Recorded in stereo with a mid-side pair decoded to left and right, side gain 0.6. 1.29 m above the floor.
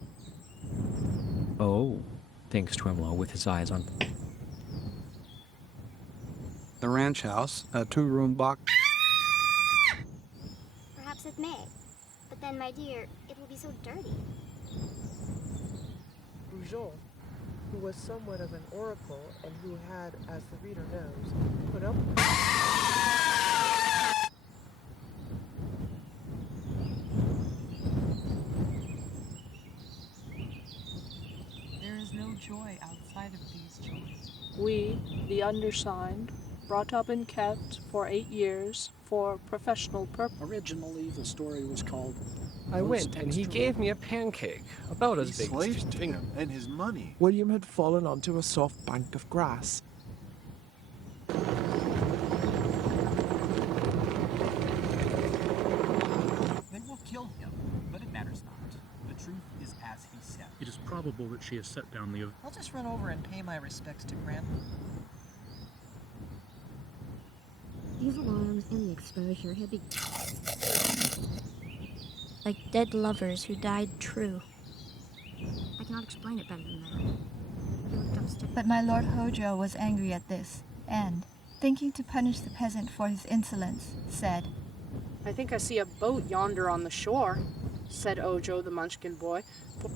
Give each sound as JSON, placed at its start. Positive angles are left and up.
{"t": 1.6, "sound": "a man speaking", "azimuth_deg": 45}
{"t": 4.0, "sound": "a cupboard door", "azimuth_deg": -5}
{"t": 6.8, "sound": "a man speaking", "azimuth_deg": -25}
{"t": 8.7, "sound": "a scream", "azimuth_deg": -55}
{"t": 11.0, "sound": "a woman speaking", "azimuth_deg": 50}
{"t": 16.5, "sound": "a woman speaking", "azimuth_deg": 20}
{"t": 22.2, "sound": "a scream", "azimuth_deg": 55}
{"t": 31.8, "sound": "a woman speaking", "azimuth_deg": -55}
{"t": 34.6, "sound": "a woman speaking", "azimuth_deg": 35}
{"t": 40.4, "sound": "a man speaking", "azimuth_deg": -30}
{"t": 42.7, "sound": "a man speaking", "azimuth_deg": -25}
{"t": 45.2, "sound": "a man speaking", "azimuth_deg": -40}
{"t": 47.2, "sound": "a woman speaking", "azimuth_deg": -70}
{"t": 51.3, "sound": "boiling", "azimuth_deg": -65}
{"t": 56.7, "sound": "a man speaking", "azimuth_deg": 20}
{"t": 60.6, "sound": "a man speaking", "azimuth_deg": -25}
{"t": 62.4, "sound": "a man speaking", "azimuth_deg": -15}
{"t": 68.0, "sound": "a woman speaking", "azimuth_deg": -65}
{"t": 69.9, "sound": "tape being pulled", "azimuth_deg": -5}
{"t": 72.5, "sound": "a woman speaking", "azimuth_deg": -25}
{"t": 75.8, "sound": "a woman speaking", "azimuth_deg": -25}
{"t": 78.6, "sound": "a woman speaking", "azimuth_deg": -10}
{"t": 85.2, "sound": "a woman speaking", "azimuth_deg": -30}